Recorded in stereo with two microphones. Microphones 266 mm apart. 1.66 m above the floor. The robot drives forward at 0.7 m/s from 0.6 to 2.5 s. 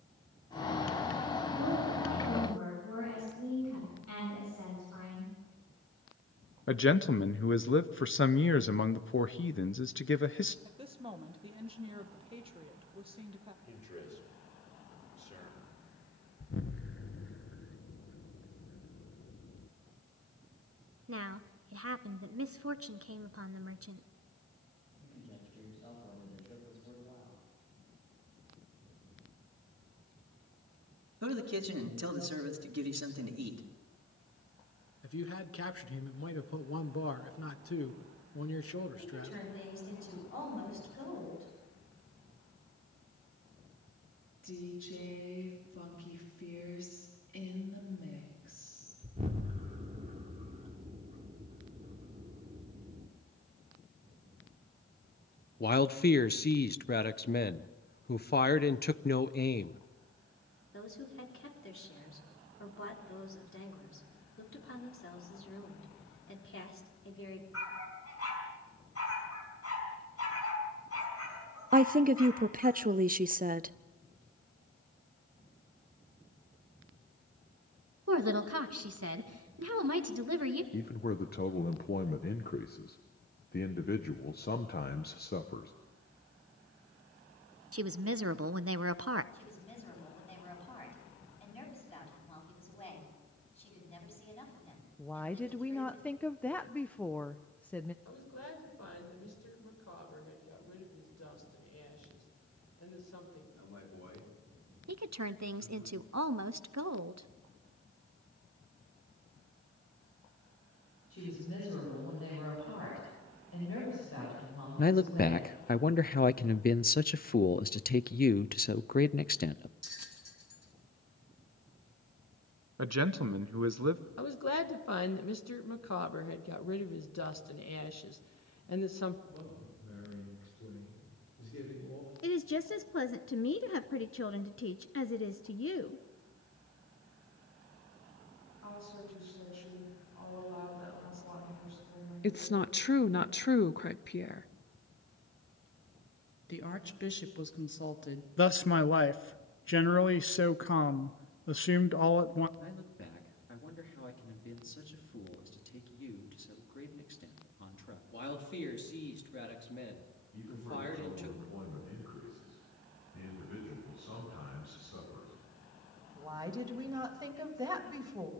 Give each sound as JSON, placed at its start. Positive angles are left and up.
{"t": 1.6, "sound": "a woman speaking", "side_deg": 85, "distance_m": 8.5}
{"t": 6.7, "sound": "a man speaking", "side_deg": 50, "distance_m": 0.8}
{"t": 10.7, "sound": "a woman speaking", "side_deg": -20, "distance_m": 1.8}
{"t": 13.6, "sound": "a man speaking", "side_deg": 25, "distance_m": 5.5}
{"t": 16.4, "sound": "an explosion", "side_deg": 50, "distance_m": 0.8}
{"t": 21.1, "sound": "a woman speaking", "side_deg": -55, "distance_m": 1.1}
{"t": 25.0, "sound": "a man speaking", "side_deg": 25, "distance_m": 7.5}
{"t": 31.2, "sound": "a man speaking", "side_deg": -75, "distance_m": 3.0}
{"t": 35.0, "sound": "a man speaking", "side_deg": 55, "distance_m": 1.2}
{"t": 39.0, "sound": "a woman speaking", "side_deg": 50, "distance_m": 10.0}
{"t": 44.4, "sound": "a woman speaking", "side_deg": 50, "distance_m": 4.0}
{"t": 49.0, "sound": "an explosion", "side_deg": -25, "distance_m": 2.0}
{"t": 55.6, "sound": "a man speaking", "side_deg": 35, "distance_m": 0.8}
{"t": 60.7, "sound": "a woman speaking", "side_deg": 50, "distance_m": 4.5}
{"t": 67.5, "sound": "a dog barking", "side_deg": 65, "distance_m": 6.0}
{"t": 71.7, "sound": "a woman speaking", "side_deg": -30, "distance_m": 0.6}
{"t": 78.1, "sound": "a woman speaking", "side_deg": -65, "distance_m": 2.0}
{"t": 80.7, "sound": "a man speaking", "side_deg": 35, "distance_m": 0.9}
{"t": 87.7, "sound": "a woman speaking", "side_deg": -60, "distance_m": 0.8}
{"t": 89.3, "sound": "a woman speaking", "side_deg": 20, "distance_m": 9.5}
{"t": 95.0, "sound": "a woman speaking", "side_deg": 5, "distance_m": 0.6}
{"t": 98.0, "sound": "a woman speaking", "side_deg": 70, "distance_m": 5.5}
{"t": 103.5, "sound": "a man speaking", "side_deg": 85, "distance_m": 5.5}
{"t": 104.9, "sound": "a woman speaking", "side_deg": -80, "distance_m": 0.9}
{"t": 111.1, "sound": "a woman speaking", "side_deg": 60, "distance_m": 8.5}
{"t": 114.8, "sound": "a man speaking", "side_deg": 35, "distance_m": 0.5}
{"t": 119.8, "sound": "a bell", "side_deg": -75, "distance_m": 3.0}
{"t": 122.8, "sound": "a man speaking", "side_deg": -75, "distance_m": 1.0}
{"t": 124.2, "sound": "a woman speaking", "side_deg": 75, "distance_m": 1.6}
{"t": 129.3, "sound": "a man speaking", "side_deg": 70, "distance_m": 7.0}
{"t": 132.2, "sound": "a woman speaking", "side_deg": 55, "distance_m": 0.8}
{"t": 138.6, "sound": "a woman speaking", "side_deg": 80, "distance_m": 8.5}
{"t": 142.2, "sound": "a woman speaking", "side_deg": 40, "distance_m": 0.6}
{"t": 146.5, "sound": "a woman speaking", "side_deg": 45, "distance_m": 1.4}
{"t": 148.4, "sound": "a man speaking", "side_deg": 50, "distance_m": 0.8}
{"t": 152.6, "sound": "a man speaking", "side_deg": 50, "distance_m": 3.0}
{"t": 158.1, "sound": "a man speaking", "side_deg": 40, "distance_m": 4.0}
{"t": 160.3, "sound": "a man speaking", "side_deg": 85, "distance_m": 8.5}
{"t": 166.2, "sound": "a woman speaking", "side_deg": -15, "distance_m": 3.0}